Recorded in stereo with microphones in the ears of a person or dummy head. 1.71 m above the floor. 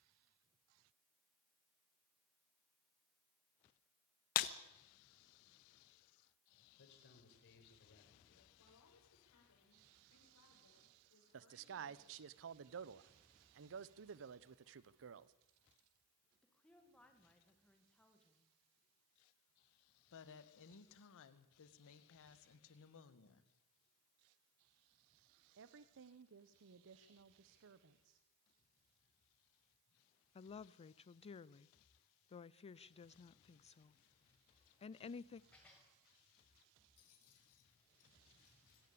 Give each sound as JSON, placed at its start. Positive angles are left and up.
{"t": 4.4, "sound": "breaking glass", "side_deg": 35, "distance_m": 1.0}
{"t": 6.8, "sound": "a man speaking", "side_deg": 55, "distance_m": 6.0}
{"t": 8.6, "sound": "a woman speaking", "side_deg": 80, "distance_m": 7.5}
{"t": 11.3, "sound": "a man speaking", "side_deg": -75, "distance_m": 0.9}
{"t": 16.4, "sound": "a woman speaking", "side_deg": 5, "distance_m": 2.5}
{"t": 20.1, "sound": "a woman speaking", "side_deg": 65, "distance_m": 1.8}
{"t": 25.6, "sound": "a woman speaking", "side_deg": -70, "distance_m": 1.0}
{"t": 30.4, "sound": "a woman speaking", "side_deg": 30, "distance_m": 0.5}
{"t": 35.5, "sound": "dishes clattering", "side_deg": 5, "distance_m": 6.0}
{"t": 37.0, "sound": "keys jangling", "side_deg": 70, "distance_m": 5.0}